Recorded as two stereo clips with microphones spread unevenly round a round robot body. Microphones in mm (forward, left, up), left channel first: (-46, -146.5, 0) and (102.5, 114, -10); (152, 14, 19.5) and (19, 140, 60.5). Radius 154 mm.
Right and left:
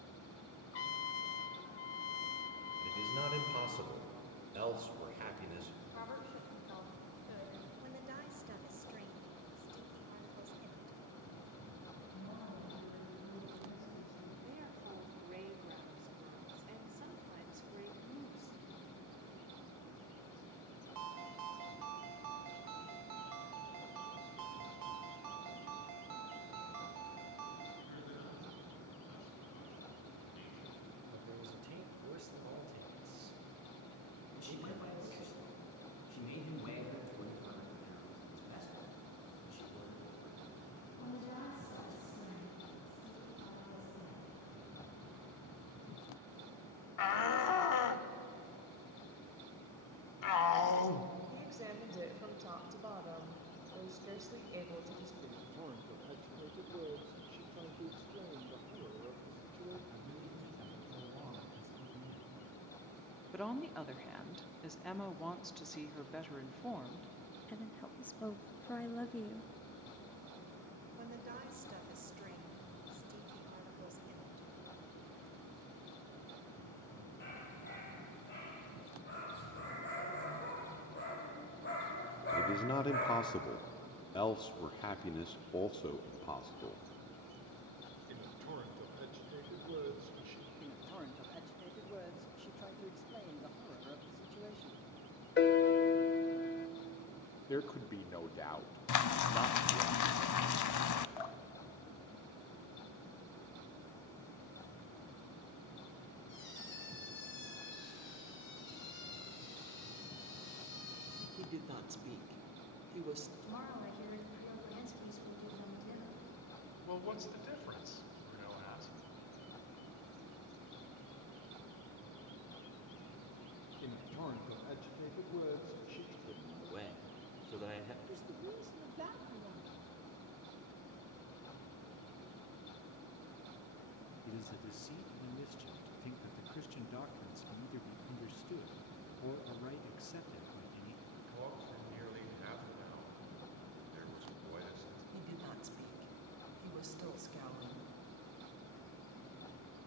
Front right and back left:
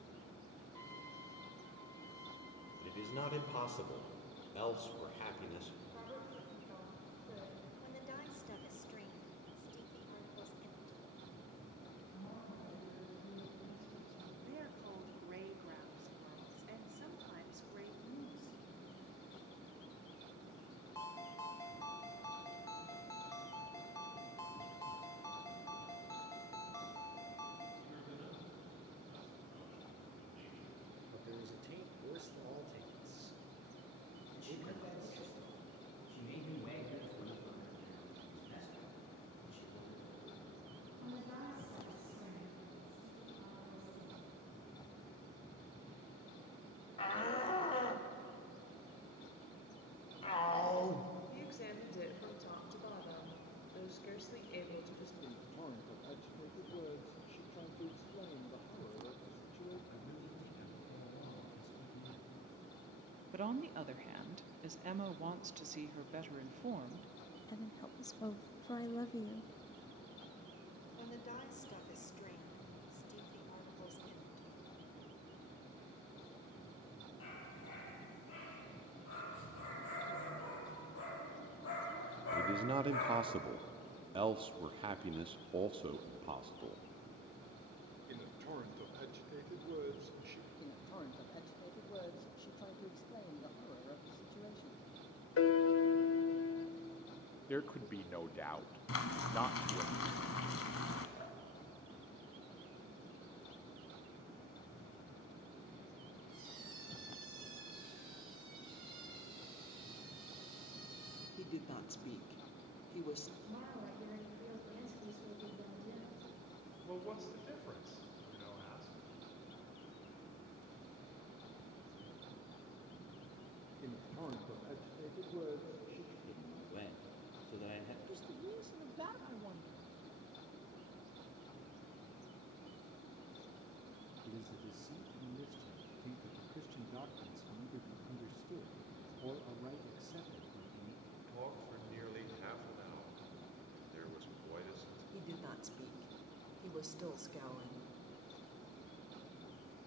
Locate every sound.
0.7 s a trumpet: 130° right, 0.6 m
2.8 s a man speaking: straight ahead, 2.5 m
5.9 s a woman speaking: 140° right, 1.8 m
7.8 s a woman speaking: straight ahead, 2.5 m
12.1 s a woman speaking: 95° right, 7.5 m
14.4 s a woman speaking: 120° left, 1.6 m
18.0 s a woman speaking: 50° right, 2.0 m
20.9 s a ringtone: 30° left, 1.6 m
27.8 s a man speaking: 155° right, 7.5 m
31.1 s a man speaking: 105° left, 1.4 m
34.4 s a man speaking: 75° right, 5 m
41.0 s a woman speaking: 170° left, 5.5 m
47.0 s a shout: 100° right, 1.6 m
51.3 s a woman speaking: 20° right, 2.5 m
55.2 s a man speaking: 10° right, 1.1 m
59.9 s a man speaking: 20° right, 4.5 m
63.3 s a woman speaking: 150° left, 0.8 m
67.5 s a woman speaking: 35° right, 0.7 m
71.0 s a woman speaking: straight ahead, 2.5 m
77.2 s a dog barking: 60° right, 5.5 m
82.3 s a man speaking: 175° right, 0.6 m
88.1 s a man speaking: 105° left, 1.7 m
90.6 s a man speaking: 30° right, 0.8 m
95.4 s a piano: 60° right, 0.7 m
97.5 s a man speaking: 55° right, 0.6 m
98.9 s frying: 90° right, 0.8 m
101.2 s dripping: 115° right, 1.0 m
106.3 s a squeak: straight behind, 3.5 m
111.4 s a woman speaking: 5° right, 1.8 m
113.4 s a woman speaking: 155° right, 3 m
116.8 s a man speaking: 130° right, 1.9 m
123.8 s a man speaking: 135° right, 1.2 m
126.3 s a man speaking: 30° right, 1.6 m
128.0 s a woman speaking: 70° left, 0.7 m
134.2 s a man speaking: 145° right, 0.8 m
141.1 s a man speaking: 110° left, 2.5 m
145.1 s a woman speaking: 60° left, 2.5 m